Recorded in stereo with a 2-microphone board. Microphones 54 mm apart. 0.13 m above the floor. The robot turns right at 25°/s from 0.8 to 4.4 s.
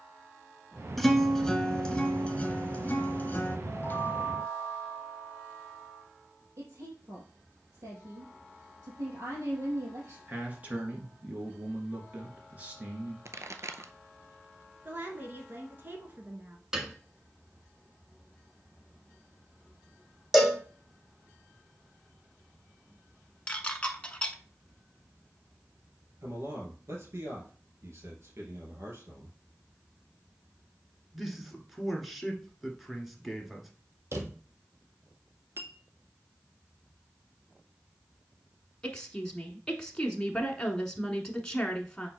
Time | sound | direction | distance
1.0 | a guitar | 5° left | 1.2 m
3.7 | a chime | 35° left (ahead or behind) | 1.1 m
6.6 | a woman speaking | 60° right (ahead or behind) | 2.5 m
10.3 | a man speaking | 30° right (ahead or behind) | 1.9 m
13.2 | a pop | 65° right (ahead or behind) | 0.6 m
14.8 | a woman speaking | 40° right (ahead or behind) | 1.6 m
16.7 | a piano | 10° right (ahead or behind) | 1.4 m
20.3 | a cowbell | centre (ahead or behind) | 1.9 m
23.5 | dishes clattering | 20° left (ahead or behind) | 0.8 m
26.2 | a man speaking | 60° right (ahead or behind) | 2.5 m
31.1 | a man speaking | centre (ahead or behind) | 1.7 m
34.1 | a drawer | 60° right (ahead or behind) | 1.3 m
35.6 | a clink | 50° right (ahead or behind) | 1.1 m
38.8 | a woman speaking | 15° left (ahead or behind) | 1.1 m